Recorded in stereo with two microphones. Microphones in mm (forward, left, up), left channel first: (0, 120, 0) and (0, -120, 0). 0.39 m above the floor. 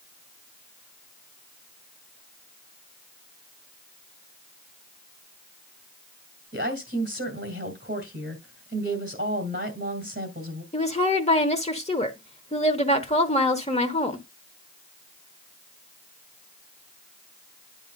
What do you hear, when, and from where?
6.5 s a woman speaking: 50° right (ahead or behind), 2 m
10.7 s a woman speaking: 25° left (ahead or behind), 1.0 m